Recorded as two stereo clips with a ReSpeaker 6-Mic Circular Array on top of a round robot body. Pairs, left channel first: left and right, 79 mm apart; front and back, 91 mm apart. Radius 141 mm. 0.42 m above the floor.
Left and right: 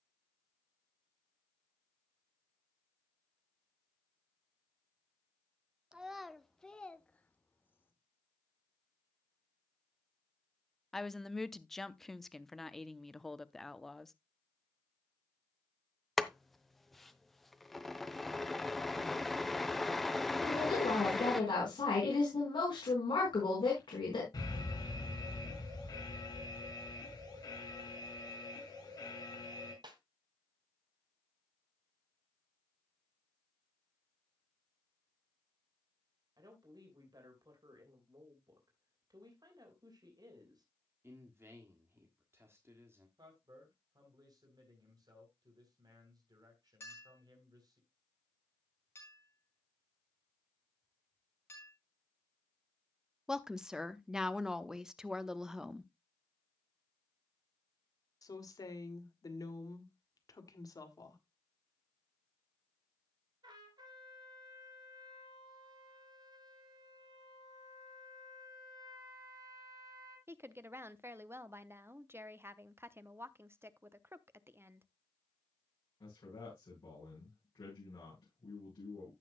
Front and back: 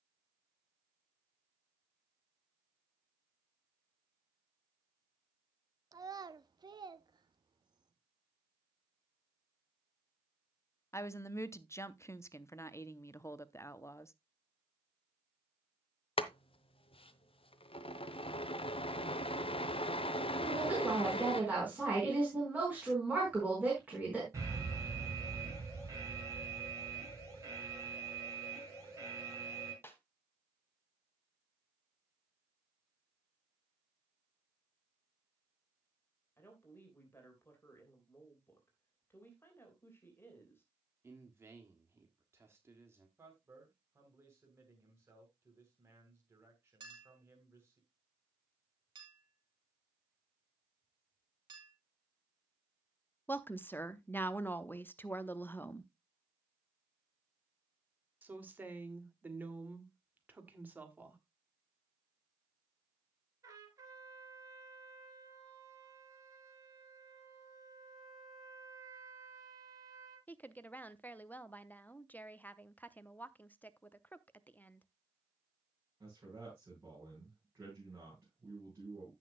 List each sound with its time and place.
5.9 s a child speaking: 165° right, 0.9 m; by 7.9 s 150° left, 1.5 m
10.9 s a woman speaking: 5° left, 0.8 m
16.2 s boiling: straight ahead, 0.8 m
20.4 s a woman speaking: 110° left, 4.5 m
24.3 s an alarm: 125° left, 6 m
29.8 s a snare drum: 65° right, 1.3 m
36.4 s a woman speaking: 60° right, 3.5 m
41.0 s a man speaking: 130° right, 1.7 m
43.2 s a man speaking: 120° right, 3.5 m
46.8 s a clink: 145° left, 4 m
53.3 s a woman speaking: 20° right, 1.0 m
58.2 s a woman speaking: 115° left, 2 m
63.4 s a trumpet: 125° right, 1.9 m
70.3 s a woman speaking: 55° right, 0.9 m
76.0 s a man speaking: 125° left, 7.5 m